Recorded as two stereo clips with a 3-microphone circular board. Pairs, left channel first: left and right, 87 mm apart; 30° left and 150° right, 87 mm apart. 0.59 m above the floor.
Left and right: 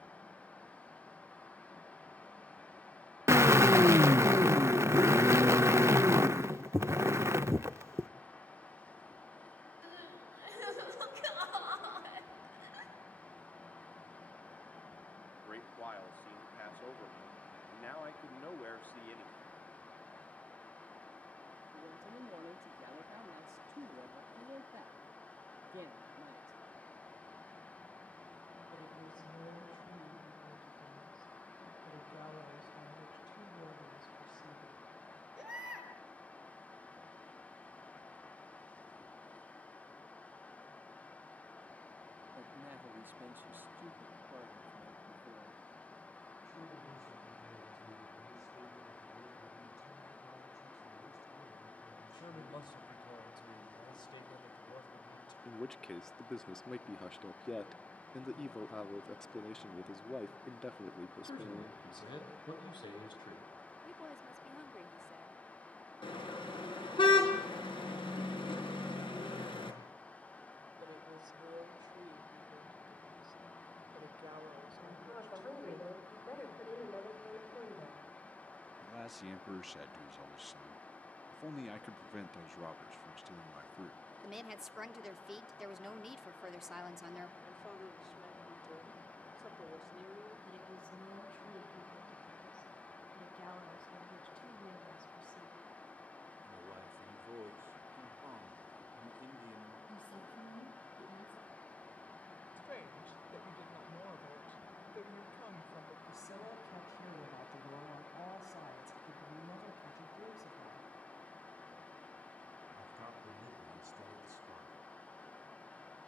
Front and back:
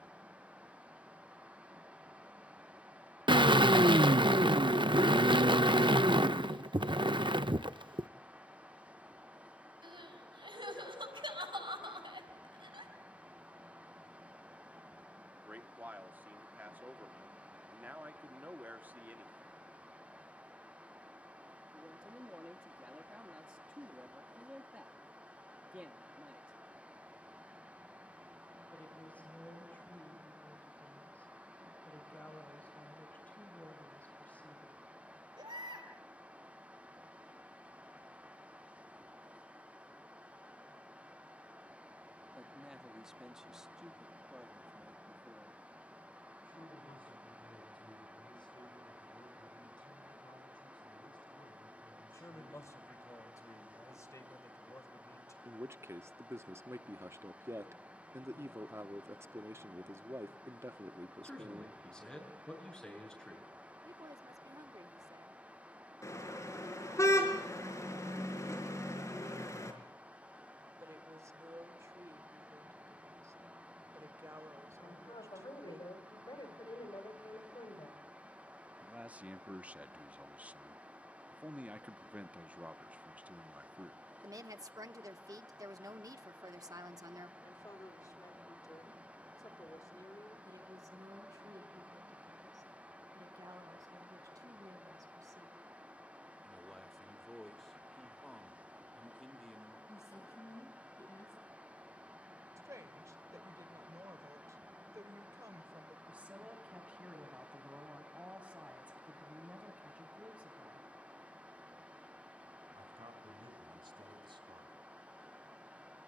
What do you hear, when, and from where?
3.3 s a drill: 145° right, 0.5 m
9.8 s crying: 145° right, 5 m
15.3 s a man speaking: 150° left, 0.9 m
21.7 s a man speaking: 95° right, 0.9 m
28.7 s a woman speaking: 100° left, 3.5 m
35.4 s a baby crying: 170° right, 6.5 m
42.3 s a man speaking: 75° right, 0.9 m
46.5 s a man speaking: 35° left, 5.5 m
52.1 s a man speaking: 80° left, 3 m
55.5 s a man speaking: 170° left, 0.8 m
61.2 s a man speaking: 110° left, 7.5 m
63.9 s a woman speaking: 175° left, 1.1 m
66.0 s a car horn: 80° left, 5 m
70.8 s a woman speaking: 100° right, 1.3 m
74.8 s a woman speaking: 30° left, 3 m
78.8 s a man speaking: 175° right, 0.5 m
84.2 s a woman speaking: 175° right, 1.2 m
87.4 s a woman speaking: 5° left, 1.5 m
90.5 s a woman speaking: 165° left, 4.5 m
96.4 s a man speaking: 55° right, 1.2 m
99.9 s a woman speaking: 85° left, 9 m
102.6 s a woman speaking: 160° left, 2 m
106.0 s a woman speaking: 135° left, 3.5 m
112.7 s a man speaking: 145° right, 4 m